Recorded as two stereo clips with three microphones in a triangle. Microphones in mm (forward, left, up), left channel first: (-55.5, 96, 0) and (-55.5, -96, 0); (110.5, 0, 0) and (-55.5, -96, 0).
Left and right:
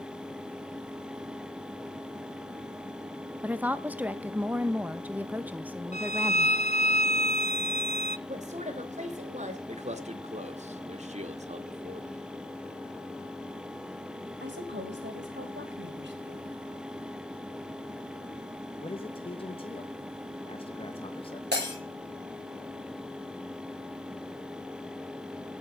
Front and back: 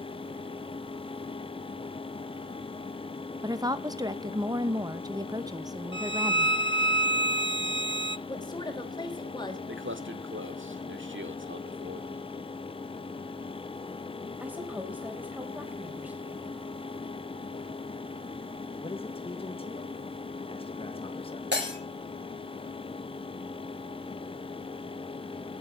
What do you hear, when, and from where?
3.4 s a woman speaking: 155° right, 0.8 m
5.9 s a violin: 130° right, 0.6 m
8.3 s a woman speaking: 40° right, 4 m
9.7 s a man speaking: 145° right, 1.9 m
14.4 s a woman speaking: 70° right, 4.5 m
18.8 s a man speaking: 60° left, 1.1 m
21.5 s breaking glass: 120° right, 9.5 m